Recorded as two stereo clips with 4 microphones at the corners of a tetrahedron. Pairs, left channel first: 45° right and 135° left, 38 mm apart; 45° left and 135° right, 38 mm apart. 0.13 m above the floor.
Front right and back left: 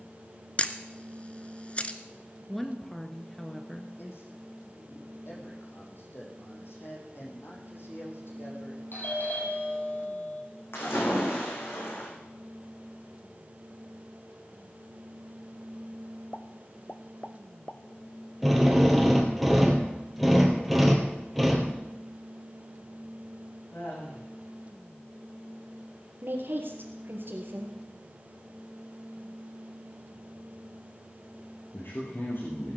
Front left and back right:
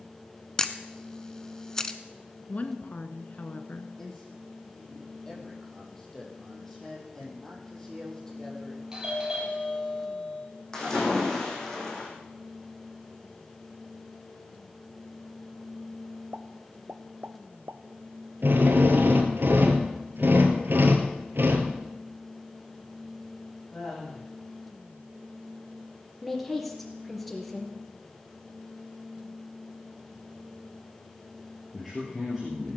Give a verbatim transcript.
One party, however, is ever caught stood on its head and knocked his heels together. Uh. Make haste, Prince Jason. They shook hands with me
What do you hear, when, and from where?
0.6 s a camera shutter: 15° right, 1.0 m
2.5 s a woman speaking: 40° left, 1.5 m
4.0 s a man speaking: 30° right, 5 m
8.9 s a doorbell: 65° right, 4.5 m
10.7 s a splash: 30° right, 6 m
16.3 s a pop: 100° right, 1.2 m
18.4 s a drill: 130° right, 2.5 m
23.7 s laughter: 30° right, 9 m
26.2 s a woman speaking: 130° left, 3 m
31.7 s a man speaking: 40° right, 4 m